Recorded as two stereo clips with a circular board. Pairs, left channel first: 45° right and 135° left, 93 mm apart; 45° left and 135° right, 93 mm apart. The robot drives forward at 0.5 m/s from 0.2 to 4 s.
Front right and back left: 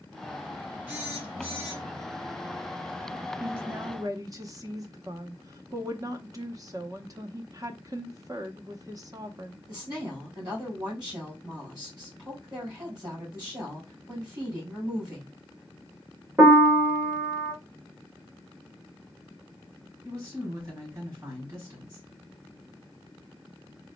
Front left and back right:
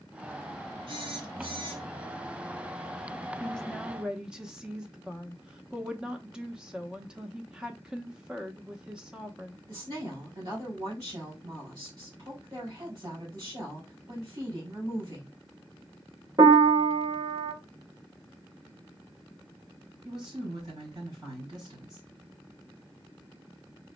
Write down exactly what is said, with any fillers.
He was now ready to seize the vine, but would not do so until he had conferred with his sovereign. The snail and other one-shelled mollusks poke their heads out of the shell when feeding or moving. He was soon within identifying distance.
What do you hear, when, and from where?
0.9 s a phone buzzing: 160° right, 1.3 m; by 1.8 s 165° right, 1.7 m
3.4 s a woman speaking: 100° left, 0.5 m; by 9.6 s 150° left, 0.6 m
9.7 s a woman speaking: 175° left, 2.5 m
16.4 s a piano: 175° right, 0.9 m
20.1 s a woman speaking: 175° right, 3.5 m